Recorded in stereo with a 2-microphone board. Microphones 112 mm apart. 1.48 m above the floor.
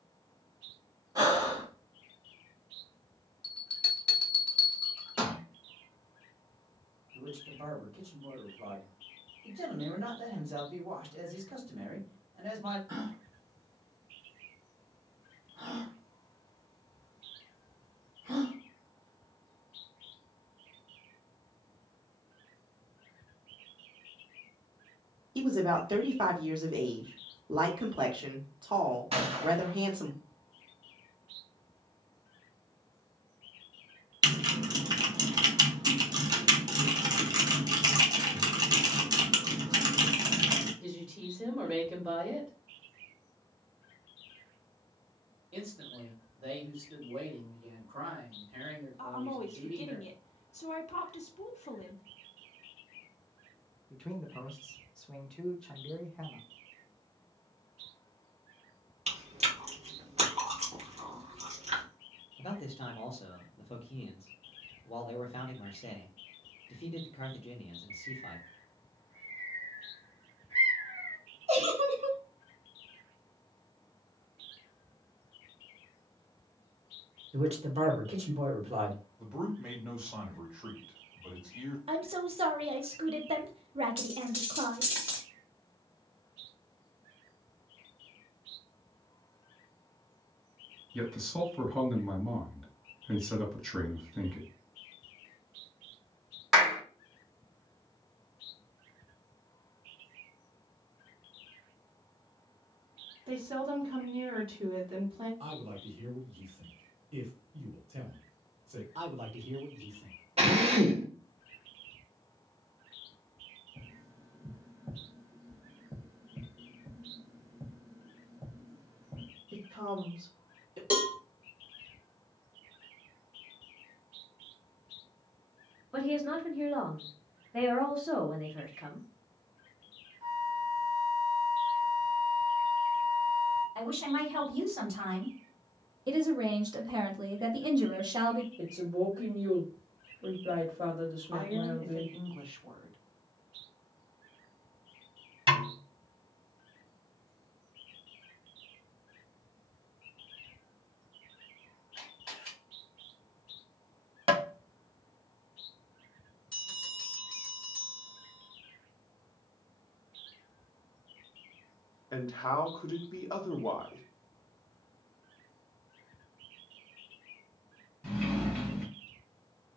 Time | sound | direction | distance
1.1 | breathing | 35° right (ahead or behind) | 0.8 m
3.4 | a bell | 10° left (ahead or behind) | 1.5 m
7.1 | a man speaking | 65° right (ahead or behind) | 1.4 m
12.9 | a gasp | 25° right (ahead or behind) | 1.1 m
25.4 | a woman speaking | 45° right (ahead or behind) | 0.8 m
29.1 | a gunshot | 60° right (ahead or behind) | 0.8 m
34.2 | typing on a keyboard | 35° right (ahead or behind) | 0.6 m
40.8 | a woman speaking | 5° right (ahead or behind) | 1.3 m
45.5 | a man speaking | 70° right (ahead or behind) | 1.3 m
49.0 | a woman speaking | 85° left | 0.6 m
53.9 | a man speaking | 5° left (ahead or behind) | 0.6 m
59.1 | chewing | 75° right (ahead or behind) | 0.9 m
62.4 | a man speaking | 65° left (ahead or behind) | 0.7 m
67.9 | a bird | 70° right (ahead or behind) | 0.9 m
71.5 | a giggle | 75° right (ahead or behind) | 0.8 m
77.3 | a man speaking | 70° right (ahead or behind) | 0.9 m
79.2 | a man speaking | 10° right (ahead or behind) | 1.4 m
81.9 | a woman speaking | 60° right (ahead or behind) | 0.6 m
84.0 | a dropped coin | 20° left (ahead or behind) | 1.3 m
90.9 | a man speaking | 5° left (ahead or behind) | 1.5 m
96.5 | a clap | centre (ahead or behind) | 1.3 m
103.3 | a woman speaking | 45° right (ahead or behind) | 1.2 m
105.4 | a man speaking | 70° right (ahead or behind) | 1.0 m
109.0 | a man speaking | 80° right | 0.8 m
110.4 | a drill | 65° right (ahead or behind) | 0.7 m
113.8 | tapping | 25° right (ahead or behind) | 0.7 m
119.5 | a woman speaking | 40° right (ahead or behind) | 1.1 m
120.9 | a cowbell | 15° right (ahead or behind) | 0.7 m
125.9 | a woman speaking | 10° right (ahead or behind) | 0.8 m
130.2 | a flute | 45° right (ahead or behind) | 1.5 m
133.8 | a woman speaking | 65° right (ahead or behind) | 1.4 m
136.1 | a woman speaking | 40° right (ahead or behind) | 0.6 m
138.6 | a woman speaking | 40° right (ahead or behind) | 1.3 m
141.3 | a woman speaking | 50° right (ahead or behind) | 0.9 m
145.5 | a snare drum | 50° right (ahead or behind) | 1.5 m
151.9 | a camera shutter | 5° left (ahead or behind) | 1.6 m
154.3 | tapping | 60° right (ahead or behind) | 0.6 m
156.5 | a bell | 5° left (ahead or behind) | 1.9 m
162.1 | a man speaking | 40° left (ahead or behind) | 0.6 m
168.0 | a sliding door | 10° left (ahead or behind) | 1.7 m